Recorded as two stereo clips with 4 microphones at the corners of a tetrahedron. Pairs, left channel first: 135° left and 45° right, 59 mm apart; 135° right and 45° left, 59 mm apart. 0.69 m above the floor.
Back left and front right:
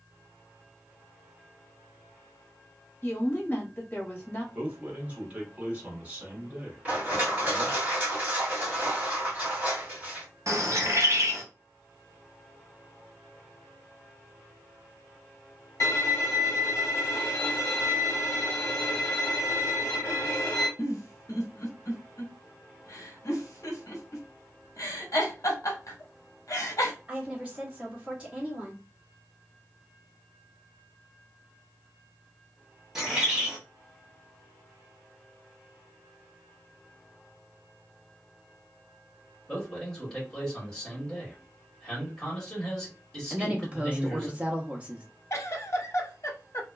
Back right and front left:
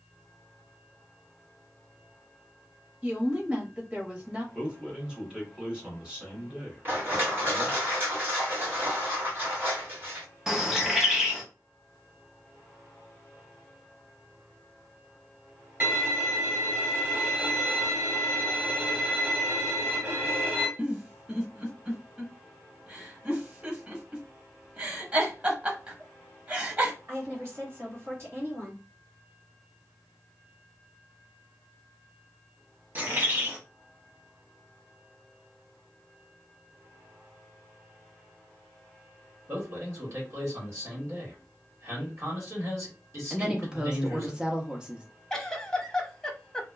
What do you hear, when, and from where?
3.0 s a woman speaking: 100° left, 1.2 m
4.5 s a man speaking: 15° right, 1.3 m
6.8 s crushing: 5° left, 1.4 m
10.5 s a bird: 35° right, 0.8 m
15.8 s a violin: 100° left, 1.1 m
20.8 s a giggle: 110° left, 0.8 m
27.1 s a woman speaking: 15° left, 1.7 m
33.0 s a bird: 35° left, 1.2 m
39.5 s a man speaking: 55° left, 1.5 m
43.3 s a woman speaking: 15° right, 0.7 m
45.3 s a giggle: 145° left, 0.7 m